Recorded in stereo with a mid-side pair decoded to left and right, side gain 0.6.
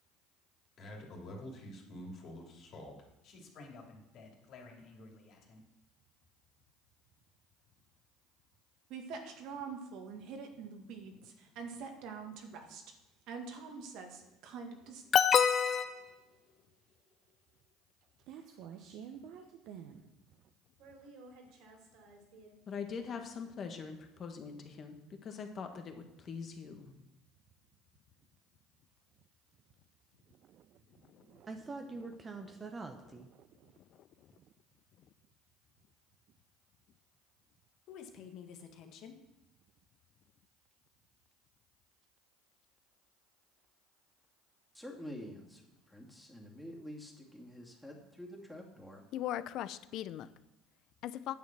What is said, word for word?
Add a level teaspoonful of salt. She sprang up in bed, glaring angrily at him. We fetched an armful and hid it in the weeds and sat down to rest. And Tom says, kind of dis- That's why she invited them. Where Leo had chastised the... But I did have some pleasure in proposing it to him, because I thought that it would please you. I thought you were Count Ferralti. Who has paid me this attention? Certainly, answered the prince, and immediately sticking his head through the trapdoor. He wore a crushed, beaten look, as if all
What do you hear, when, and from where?
0.8 s a man speaking: 50° left, 3 m
3.2 s a man speaking: 55° left, 3 m
8.9 s a woman speaking: 65° right, 1.9 m
15.1 s an alarm: 40° left, 0.8 m
18.3 s a woman speaking: 65° right, 1.0 m
20.8 s a woman speaking: 70° right, 3.5 m
22.7 s a woman speaking: 40° left, 1.7 m
31.5 s a woman speaking: 25° right, 0.9 m
37.9 s a woman speaking: 60° left, 1.6 m
44.8 s a man speaking: 5° left, 2.5 m
49.1 s a woman speaking: 60° left, 0.6 m